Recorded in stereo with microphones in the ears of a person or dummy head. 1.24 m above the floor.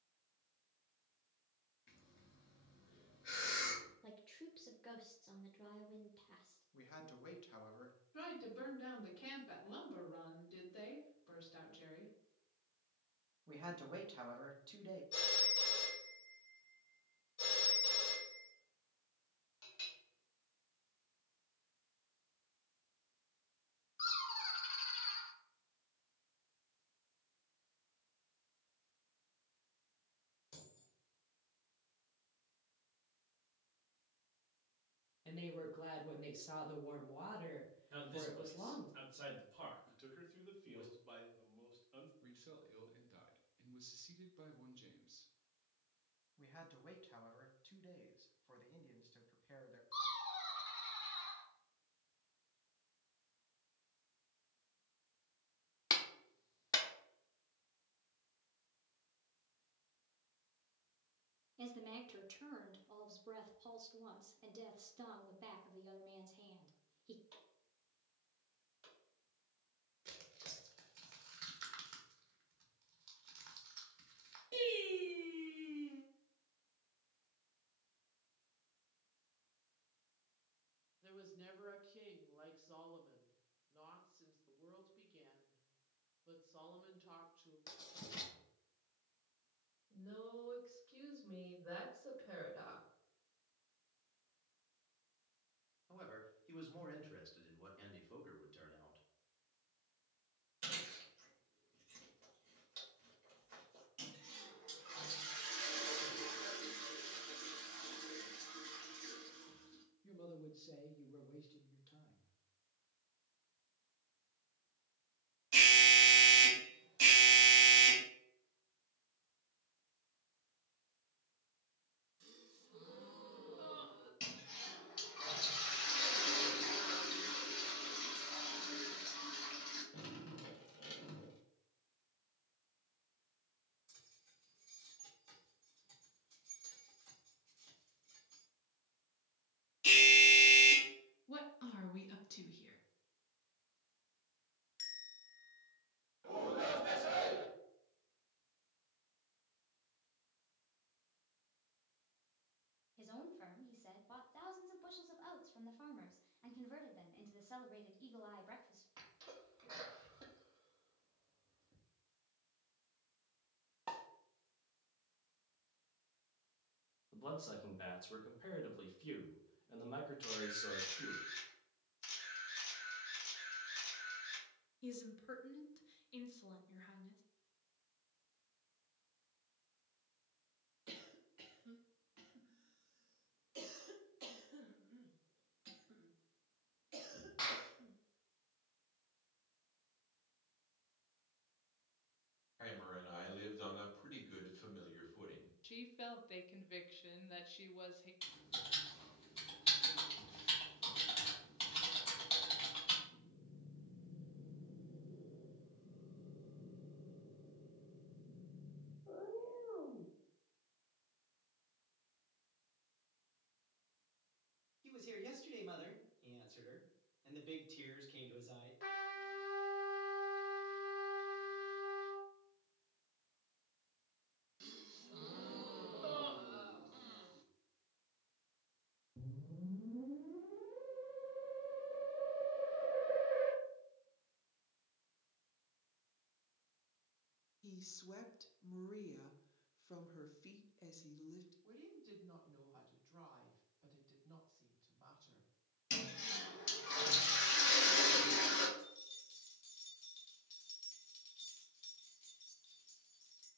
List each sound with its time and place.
1.9 s breathing: 70° left (ahead or behind), 1.1 m
4.0 s a woman speaking: 10° left (ahead or behind), 0.6 m
6.7 s a man speaking: 75° left (ahead or behind), 0.8 m
8.1 s a woman speaking: 80° left, 1.3 m
13.5 s a man speaking: 25° right (ahead or behind), 0.9 m
15.1 s a phone ringing: 80° left, 1.1 m
19.6 s a clink: 65° left (ahead or behind), 1.2 m
24.0 s laughter: 45° left (ahead or behind), 0.8 m
30.5 s a dropped coin: 55° left (ahead or behind), 1.4 m
35.2 s a woman speaking: 20° left (ahead or behind), 1.3 m
37.9 s a man speaking: 50° right (ahead or behind), 1.6 m
39.9 s a man speaking: 5° right (ahead or behind), 1.2 m
42.2 s a man speaking: 60° right (ahead or behind), 0.9 m
46.4 s a man speaking: 15° left (ahead or behind), 1.0 m
49.9 s laughter: 70° left (ahead or behind), 1.6 m
55.9 s a clap: 25° left (ahead or behind), 0.6 m
61.6 s a woman speaking: 20° right (ahead or behind), 0.5 m
67.3 s chopping: 25° right (ahead or behind), 2.5 m
70.0 s tearing paper: 60° right (ahead or behind), 0.8 m
74.5 s singing: 65° right (ahead or behind), 2.5 m
81.0 s a woman speaking: 10° right (ahead or behind), 0.7 m
87.7 s writing: 30° left (ahead or behind), 1.1 m
89.9 s a woman speaking: 15° right (ahead or behind), 1.6 m
95.9 s a man speaking: centre (ahead or behind), 1.2 m
100.6 s chewing: 50° right (ahead or behind), 1.7 m
104.0 s a toilet flushing: 45° right (ahead or behind), 2 m
110.0 s a man speaking: 30° left (ahead or behind), 1.5 m
115.5 s an alarm: 70° right (ahead or behind), 1.2 m
122.2 s a gasp: 80° right, 1.1 m
124.2 s a toilet flushing: 35° left (ahead or behind), 1.4 m
129.9 s dripping: 80° left, 1.6 m
133.9 s keys jangling: 35° right (ahead or behind), 1.8 m
139.8 s an alarm: 40° left (ahead or behind), 1.2 m
141.3 s a woman speaking: 60° left (ahead or behind), 0.7 m
144.8 s a bell: 20° left (ahead or behind), 1.3 m
146.2 s a shout: 60° right (ahead or behind), 1.4 m
153.0 s a woman speaking: 5° left (ahead or behind), 1.0 m
159.0 s a sneeze: 25° right (ahead or behind), 1.4 m
163.9 s a pop: 10° right (ahead or behind), 0.6 m
167.1 s a man speaking: 20° left (ahead or behind), 1.0 m
170.2 s a camera shutter: 70° left (ahead or behind), 1.4 m
174.8 s a woman speaking: 60° left (ahead or behind), 0.8 m
180.9 s a cough: 65° right (ahead or behind), 2.0 m
187.4 s a clap: 20° left (ahead or behind), 0.8 m
192.6 s a man speaking: 45° left (ahead or behind), 1.6 m
195.6 s a woman speaking: 45° left (ahead or behind), 0.6 m
198.2 s typing on a keyboard: 25° left (ahead or behind), 0.9 m
203.1 s breathing: 45° left (ahead or behind), 0.7 m
209.1 s a cat meowing: 50° left (ahead or behind), 1.9 m
214.8 s a man speaking: 30° right (ahead or behind), 2.0 m
218.8 s a trumpet: 55° left (ahead or behind), 1.2 m
224.6 s a gasp: 45° right (ahead or behind), 0.7 m
229.2 s a whoosh: 15° right (ahead or behind), 1.1 m
237.6 s a woman speaking: 20° left (ahead or behind), 0.5 m
241.6 s a woman speaking: 25° right (ahead or behind), 2.5 m
245.9 s a toilet flushing: 70° left (ahead or behind), 1.2 m
248.8 s keys jangling: 45° left (ahead or behind), 1.0 m